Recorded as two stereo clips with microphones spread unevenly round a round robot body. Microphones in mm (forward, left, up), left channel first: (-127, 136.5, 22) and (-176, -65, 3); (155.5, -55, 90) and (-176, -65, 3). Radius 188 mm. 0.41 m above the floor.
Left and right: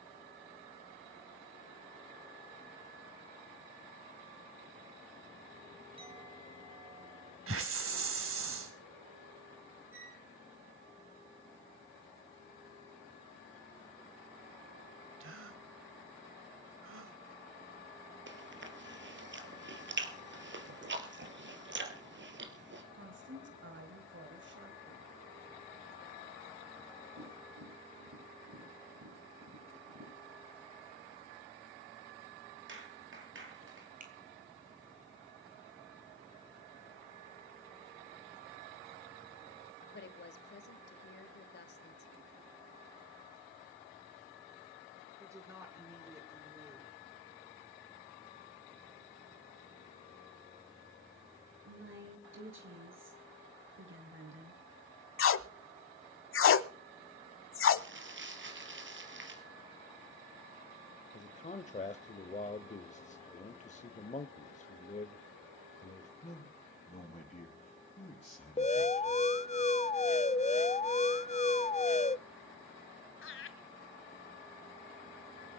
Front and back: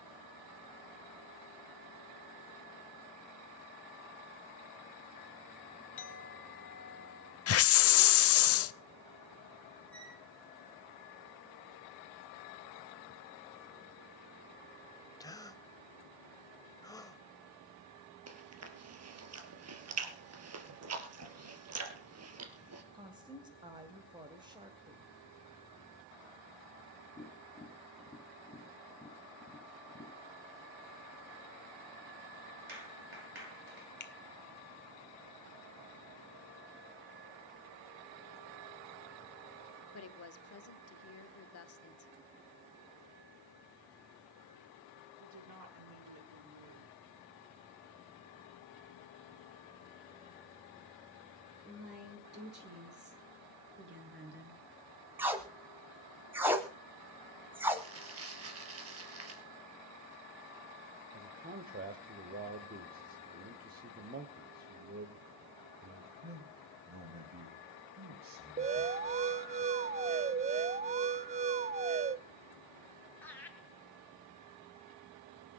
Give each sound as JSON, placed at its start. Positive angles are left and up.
{"t": 6.0, "sound": "a clink", "azimuth_deg": -30, "distance_m": 1.6}
{"t": 7.5, "sound": "a hiss", "azimuth_deg": -50, "distance_m": 0.6}
{"t": 9.9, "sound": "a squeak", "azimuth_deg": -115, "distance_m": 4.0}
{"t": 15.2, "sound": "a gasp", "azimuth_deg": -85, "distance_m": 0.9}
{"t": 18.3, "sound": "chewing", "azimuth_deg": -135, "distance_m": 3.0}
{"t": 22.9, "sound": "a woman speaking", "azimuth_deg": -110, "distance_m": 2.5}
{"t": 27.2, "sound": "tapping", "azimuth_deg": -75, "distance_m": 7.5}
{"t": 32.7, "sound": "a clap", "azimuth_deg": -120, "distance_m": 9.5}
{"t": 34.0, "sound": "a finger snap", "azimuth_deg": -65, "distance_m": 1.7}
{"t": 39.9, "sound": "a woman speaking", "azimuth_deg": 55, "distance_m": 1.3}
{"t": 45.2, "sound": "a woman speaking", "azimuth_deg": 180, "distance_m": 5.5}
{"t": 51.6, "sound": "a woman speaking", "azimuth_deg": -120, "distance_m": 8.0}
{"t": 55.2, "sound": "tape being pulled", "azimuth_deg": 95, "distance_m": 0.9}
{"t": 57.8, "sound": "crumpling", "azimuth_deg": -130, "distance_m": 4.0}
{"t": 61.1, "sound": "a man speaking", "azimuth_deg": 130, "distance_m": 1.4}
{"t": 66.2, "sound": "a man speaking", "azimuth_deg": 135, "distance_m": 4.0}
{"t": 68.6, "sound": "an alarm", "azimuth_deg": 135, "distance_m": 0.7}
{"t": 73.2, "sound": "laughter", "azimuth_deg": 90, "distance_m": 2.5}